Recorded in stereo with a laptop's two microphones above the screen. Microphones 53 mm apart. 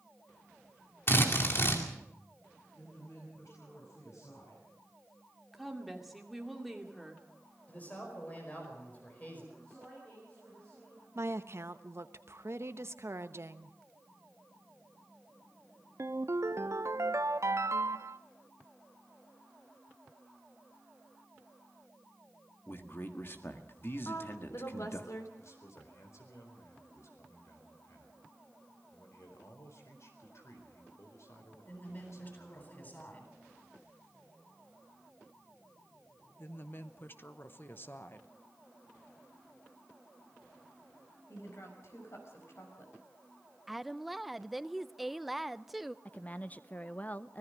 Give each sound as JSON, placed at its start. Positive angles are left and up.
{"t": 1.1, "sound": "a drill", "side_deg": 45, "distance_m": 2.5}
{"t": 2.8, "sound": "a woman speaking", "side_deg": 65, "distance_m": 8.5}
{"t": 5.5, "sound": "a woman speaking", "side_deg": 0, "distance_m": 2.0}
{"t": 7.7, "sound": "a man speaking", "side_deg": 30, "distance_m": 5.0}
{"t": 9.6, "sound": "a woman speaking", "side_deg": 15, "distance_m": 8.0}
{"t": 11.2, "sound": "a woman speaking", "side_deg": -55, "distance_m": 0.9}
{"t": 16.0, "sound": "a ringtone", "side_deg": -60, "distance_m": 0.7}
{"t": 22.7, "sound": "a man speaking", "side_deg": 45, "distance_m": 1.6}
{"t": 24.1, "sound": "a woman speaking", "side_deg": 70, "distance_m": 3.5}
{"t": 25.4, "sound": "a man speaking", "side_deg": 60, "distance_m": 4.0}
{"t": 31.6, "sound": "a woman speaking", "side_deg": 35, "distance_m": 9.5}
{"t": 36.4, "sound": "a woman speaking", "side_deg": 40, "distance_m": 1.0}
{"t": 41.3, "sound": "a woman speaking", "side_deg": 60, "distance_m": 4.5}
{"t": 43.7, "sound": "a woman speaking", "side_deg": -5, "distance_m": 0.6}
{"t": 46.0, "sound": "a woman speaking", "side_deg": 30, "distance_m": 0.6}